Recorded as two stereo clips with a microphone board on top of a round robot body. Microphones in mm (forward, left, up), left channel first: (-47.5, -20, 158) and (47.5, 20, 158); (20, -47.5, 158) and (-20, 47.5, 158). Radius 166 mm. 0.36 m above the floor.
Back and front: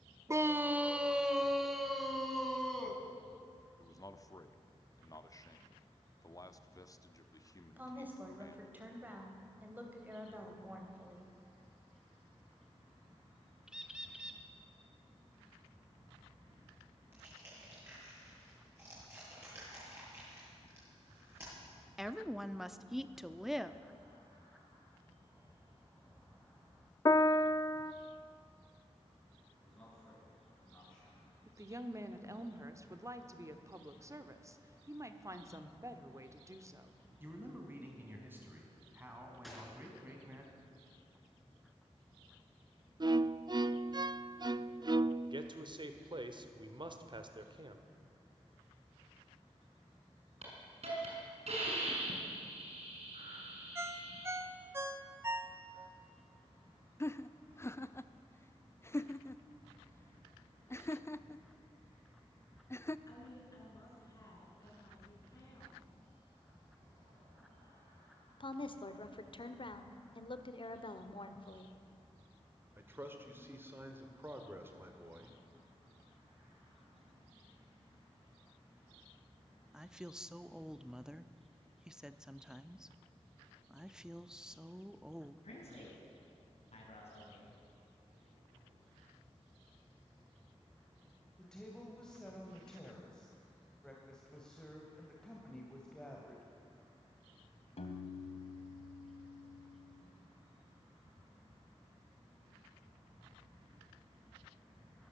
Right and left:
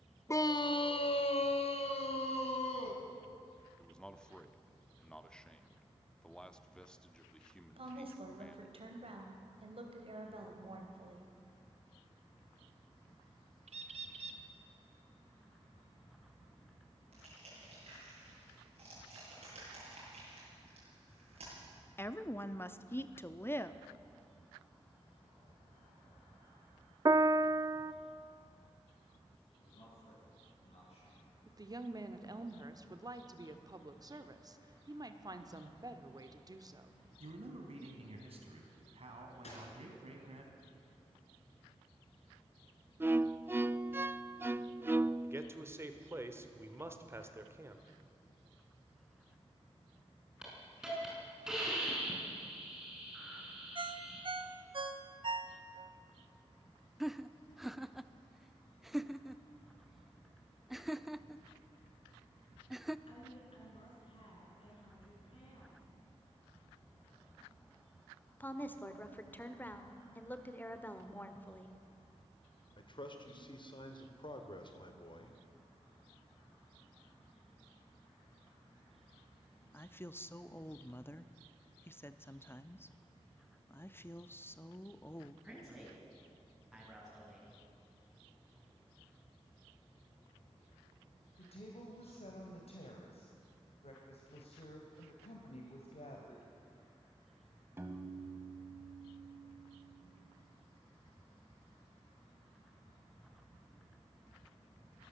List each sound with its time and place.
0.3 s a scream: 20° right, 1.0 m; by 3.0 s 70° right, 4 m
3.8 s a man speaking: 145° right, 1.3 m
7.8 s a woman speaking: 95° left, 3.5 m
13.7 s a bird: 105° left, 1.1 m
17.1 s crushing: 90° left, 9 m
22.0 s a woman speaking: 60° right, 1.0 m
27.1 s a piano: 155° left, 0.7 m
29.6 s a man speaking: 75° right, 7 m
31.5 s a woman speaking: 75° left, 1.4 m
37.2 s a man speaking: 90° left, 3.5 m
39.4 s a gunshot: 70° right, 4.5 m
43.0 s a violin: 50° left, 0.5 m
45.2 s a man speaking: 50° left, 1.8 m
50.4 s a hiss: 30° left, 5.5 m
53.8 s a ringtone: 85° left, 1.3 m
57.0 s laughter: 160° right, 0.9 m
63.1 s a woman speaking: 100° right, 5.5 m
68.4 s a woman speaking: 135° right, 1.6 m
72.8 s a man speaking: 45° right, 2.5 m
79.7 s a woman speaking: 50° right, 0.9 m
85.4 s a man speaking: 155° right, 5.5 m
91.4 s a woman speaking: 75° right, 2.5 m
97.8 s a piano: straight behind, 1.7 m